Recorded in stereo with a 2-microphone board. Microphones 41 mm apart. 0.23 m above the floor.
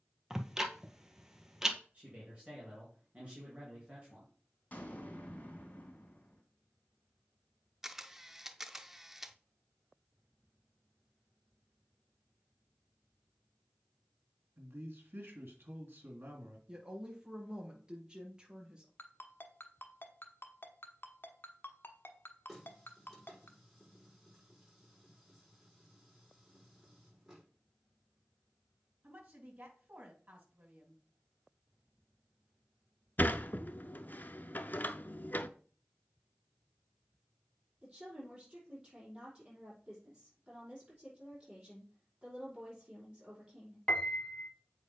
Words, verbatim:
She bade her stay a little, and she would readily fetch one. And these fishers told Sir Lamorak. Yet only for a moment did Jim turn his How much did he get for it? Asked William. The children were strictly trained not to interrupt business, but on this particular occasion the little boy's feelings overcame him.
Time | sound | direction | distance
0.3 | ticking | 15° right (ahead or behind) | 0.9 m
1.9 | a man speaking | 25° right (ahead or behind) | 4 m
4.7 | an explosion | 40° left (ahead or behind) | 2.0 m
7.8 | a camera shutter | 10° right (ahead or behind) | 0.5 m
14.6 | a man speaking | 60° right (ahead or behind) | 2.5 m
16.7 | a woman speaking | 20° right (ahead or behind) | 3.5 m
19.0 | a ringtone | 60° left (ahead or behind) | 1.2 m
22.5 | a running tap | 10° right (ahead or behind) | 6.5 m
29.0 | a woman speaking | 40° right (ahead or behind) | 2 m
33.2 | a sliding door | 50° left (ahead or behind) | 0.5 m
37.8 | a woman speaking | 25° right (ahead or behind) | 6 m
43.9 | a piano | 30° left (ahead or behind) | 0.7 m